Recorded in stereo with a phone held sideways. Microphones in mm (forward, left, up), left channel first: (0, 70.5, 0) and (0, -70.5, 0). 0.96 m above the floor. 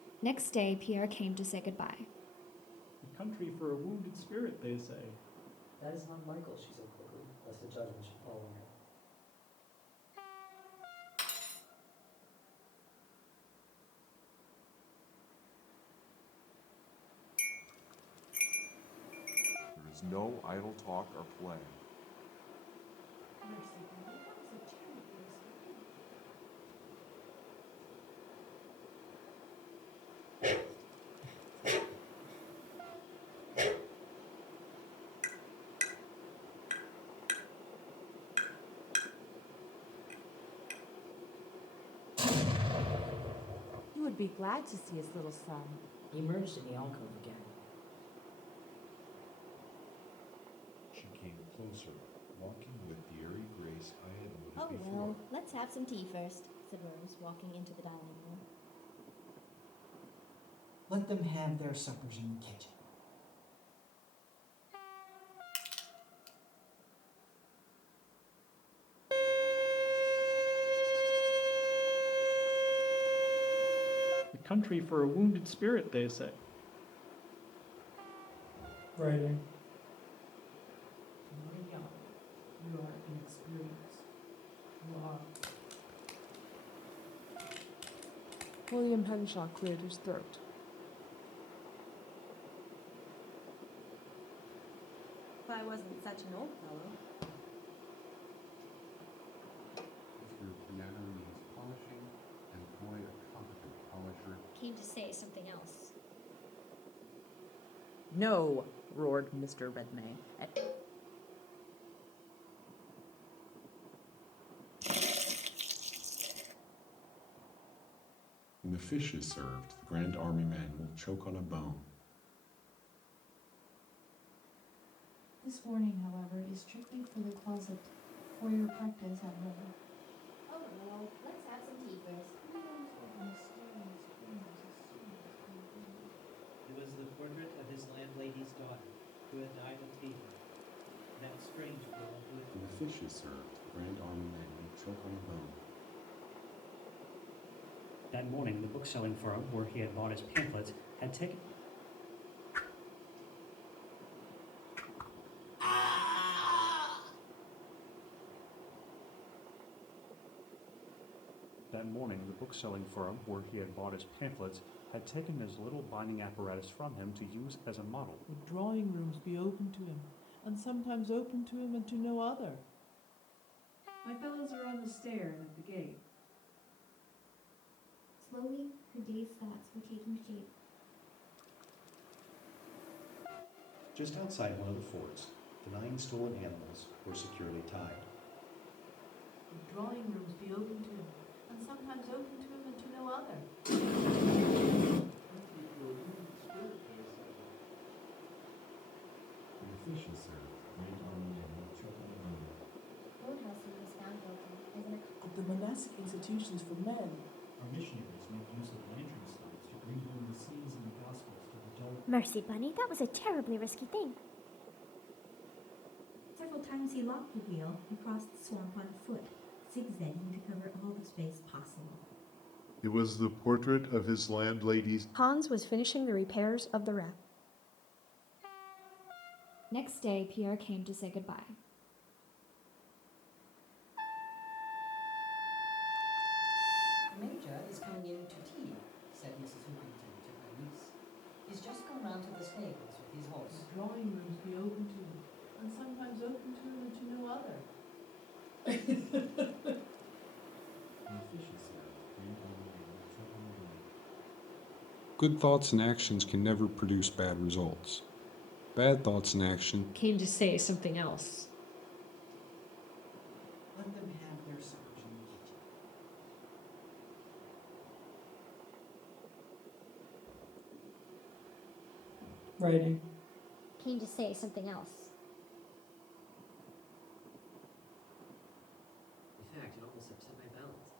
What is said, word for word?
Next day, Pierre came to say goodbye. A country for a wounded spirit, they say. That is not Michael, she said quickly, lest the judgment should fall on her. There is no idle talk or play. You would be glad to see his little son. He emerged in the alcove again. She came closer, walking with the airy grace I had noticed oh, before. Oh well, let's have some tea first, said Rose, walking into the dining room. Let them have their suppers in the kitchen. Country for a wounded spirit, they say. Writing. You are young. You are inexperienced. You are. William Henshaw cleared his throat. If I wasn't such an old fellow. If your piano needs polishing, employ a competent polisher. Came to say something else. No, roared Mister Redmayne. At When the fish is served, the Grand Army man will choke on a bone. This warning, however, is strictly for the closet, for your practice at home. Oh well, let's have some tea first. It was the portrait of his landlady's daughter, who had died of fever. That strange girl who had... When the fish is served, the Grand Army man will choke on a bone. That morning, the bookselling firm where he had bought his pamphlets had taken... That morning, the bookselling firm where he had bought his pamphlets had taken his little binding apparatus from him to use as a model. Would drawing rooms be open to him, and sometimes open to him and to no other? My fellows are on the stair and at the gate. Slowly, her dazed thoughts were taking shape. Just outside one of the forts, the nine stolen animals were securely tied. Would drawing rooms be open to him, and sometimes open to him and to no other? The fish is served. Great Army and no choking on it. Roadhouse was found guilty, isn't it? But the monastic institutions for men. Our missionaries make use of lantern slides to bring home the scenes in the Gospels to the dull. Mercy, Bunny, that was a terribly risky thing. Several times he locked the wheel and crossed the swamp on foot, zigzagging to cover all the space possible. It was the portrait of his landlady's... Hans was finishing the repairs of the raft. Next day, Pierre came to say goodbye. The Major is coming in to tea, said Missus Hoopington to her niece. He's just gone round to the stables with his horse. The drawing rooms be open to him, and sometimes open to him and to no other. Good thoughts and actions can never produce bad results. Bad thoughts and action came to say something else. Let them have their suppers in the kitchen. Writing. Came to say something else. In fact, it almost upset my balance.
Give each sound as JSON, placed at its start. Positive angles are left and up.
{"t": 0.2, "sound": "a woman speaking", "side_deg": 60, "distance_m": 0.7}
{"t": 3.0, "sound": "a man speaking", "side_deg": 15, "distance_m": 1.7}
{"t": 5.8, "sound": "a man speaking", "side_deg": 50, "distance_m": 6.5}
{"t": 11.2, "sound": "cutlery clinking", "side_deg": 65, "distance_m": 2.0}
{"t": 17.4, "sound": "a bell", "side_deg": 90, "distance_m": 1.3}
{"t": 19.8, "sound": "a man speaking", "side_deg": 25, "distance_m": 0.8}
{"t": 23.4, "sound": "a woman speaking", "side_deg": 50, "distance_m": 8.5}
{"t": 30.4, "sound": "a dog barking", "side_deg": -65, "distance_m": 1.8}
{"t": 35.2, "sound": "tapping", "side_deg": -60, "distance_m": 1.7}
{"t": 42.2, "sound": "an explosion", "side_deg": -40, "distance_m": 1.2}
{"t": 44.0, "sound": "a woman speaking", "side_deg": 20, "distance_m": 1.0}
{"t": 46.1, "sound": "a man speaking", "side_deg": 30, "distance_m": 2.5}
{"t": 50.9, "sound": "a man speaking", "side_deg": 60, "distance_m": 1.8}
{"t": 54.6, "sound": "a woman speaking", "side_deg": 45, "distance_m": 0.9}
{"t": 60.9, "sound": "a man speaking", "side_deg": -35, "distance_m": 2.5}
{"t": 65.5, "sound": "crushing", "side_deg": 5, "distance_m": 1.5}
{"t": 69.1, "sound": "a violin", "side_deg": -30, "distance_m": 0.7}
{"t": 74.3, "sound": "a man speaking", "side_deg": 10, "distance_m": 0.9}
{"t": 76.4, "sound": "writing", "side_deg": 15, "distance_m": 4.5}
{"t": 81.3, "sound": "a woman speaking", "side_deg": 60, "distance_m": 6.0}
{"t": 85.3, "sound": "a crack", "side_deg": -5, "distance_m": 2.5}
{"t": 88.7, "sound": "a woman speaking", "side_deg": 30, "distance_m": 0.5}
{"t": 95.5, "sound": "a woman speaking", "side_deg": 20, "distance_m": 1.7}
{"t": 97.2, "sound": "a rattle", "side_deg": 25, "distance_m": 0.8}
{"t": 100.2, "sound": "a man speaking", "side_deg": 20, "distance_m": 5.5}
{"t": 104.5, "sound": "a woman speaking", "side_deg": 50, "distance_m": 1.2}
{"t": 108.1, "sound": "a woman speaking", "side_deg": 20, "distance_m": 0.6}
{"t": 110.6, "sound": "a cowbell", "side_deg": 65, "distance_m": 1.5}
{"t": 114.8, "sound": "a crack", "side_deg": -50, "distance_m": 0.6}
{"t": 118.6, "sound": "a man speaking", "side_deg": 5, "distance_m": 1.7}
{"t": 125.4, "sound": "a woman speaking", "side_deg": 20, "distance_m": 7.0}
{"t": 130.5, "sound": "a woman speaking", "side_deg": 50, "distance_m": 3.0}
{"t": 132.4, "sound": "a woman speaking", "side_deg": 20, "distance_m": 6.5}
{"t": 136.7, "sound": "a man speaking", "side_deg": 70, "distance_m": 3.0}
{"t": 142.5, "sound": "a man speaking", "side_deg": -30, "distance_m": 1.6}
{"t": 148.1, "sound": "a man speaking", "side_deg": 75, "distance_m": 1.8}
{"t": 150.3, "sound": "a whoosh", "side_deg": 15, "distance_m": 1.0}
{"t": 155.6, "sound": "a scream", "side_deg": 30, "distance_m": 6.5}
{"t": 161.7, "sound": "a man speaking", "side_deg": 35, "distance_m": 0.9}
{"t": 168.3, "sound": "a woman speaking", "side_deg": 50, "distance_m": 0.9}
{"t": 174.0, "sound": "a woman speaking", "side_deg": 30, "distance_m": 8.5}
{"t": 178.2, "sound": "a woman speaking", "side_deg": 50, "distance_m": 8.0}
{"t": 184.0, "sound": "a man speaking", "side_deg": 60, "distance_m": 2.0}
{"t": 189.5, "sound": "a woman speaking", "side_deg": 10, "distance_m": 4.5}
{"t": 193.7, "sound": "a sliding door", "side_deg": 70, "distance_m": 1.5}
{"t": 195.1, "sound": "a man speaking", "side_deg": 50, "distance_m": 6.5}
{"t": 199.6, "sound": "a man speaking", "side_deg": 45, "distance_m": 7.0}
{"t": 203.2, "sound": "a woman speaking", "side_deg": 25, "distance_m": 7.0}
{"t": 205.2, "sound": "a woman speaking", "side_deg": 35, "distance_m": 1.9}
{"t": 207.6, "sound": "a man speaking", "side_deg": 50, "distance_m": 6.0}
{"t": 212.1, "sound": "a woman speaking", "side_deg": 15, "distance_m": 0.5}
{"t": 216.4, "sound": "a woman speaking", "side_deg": 50, "distance_m": 8.5}
{"t": 222.8, "sound": "a man speaking", "side_deg": 30, "distance_m": 0.7}
{"t": 225.2, "sound": "a woman speaking", "side_deg": 30, "distance_m": 0.5}
{"t": 229.7, "sound": "a woman speaking", "side_deg": 40, "distance_m": 0.7}
{"t": 234.0, "sound": "a trumpet", "side_deg": -30, "distance_m": 0.7}
{"t": 237.1, "sound": "a man speaking", "side_deg": 0, "distance_m": 3.0}
{"t": 243.5, "sound": "a woman speaking", "side_deg": 40, "distance_m": 5.5}
{"t": 248.7, "sound": "a giggle", "side_deg": 30, "distance_m": 5.5}
{"t": 251.1, "sound": "a man speaking", "side_deg": 65, "distance_m": 2.5}
{"t": 255.2, "sound": "a man speaking", "side_deg": 40, "distance_m": 0.5}
{"t": 259.9, "sound": "a woman speaking", "side_deg": 65, "distance_m": 0.7}
{"t": 263.7, "sound": "a man speaking", "side_deg": 35, "distance_m": 7.5}
{"t": 270.3, "sound": "writing", "side_deg": -45, "distance_m": 1.4}
{"t": 273.8, "sound": "a woman speaking", "side_deg": 30, "distance_m": 0.6}
{"t": 279.4, "sound": "a man speaking", "side_deg": 35, "distance_m": 9.0}